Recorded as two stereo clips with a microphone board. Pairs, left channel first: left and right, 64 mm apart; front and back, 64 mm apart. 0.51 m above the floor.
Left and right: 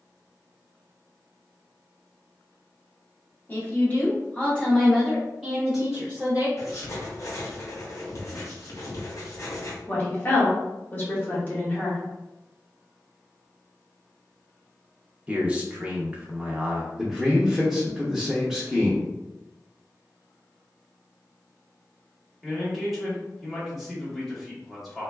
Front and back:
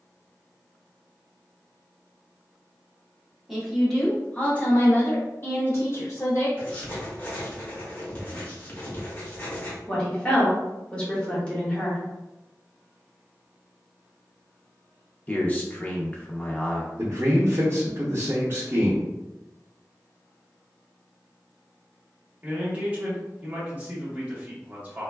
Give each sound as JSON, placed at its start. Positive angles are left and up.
{"t": 3.5, "sound": "a woman speaking", "azimuth_deg": 95, "distance_m": 1.1}
{"t": 6.6, "sound": "writing", "azimuth_deg": 60, "distance_m": 1.0}
{"t": 9.9, "sound": "a woman speaking", "azimuth_deg": 65, "distance_m": 1.2}
{"t": 15.3, "sound": "a man speaking", "azimuth_deg": -40, "distance_m": 0.7}
{"t": 17.0, "sound": "a man speaking", "azimuth_deg": 180, "distance_m": 0.8}
{"t": 22.4, "sound": "a man speaking", "azimuth_deg": 175, "distance_m": 1.2}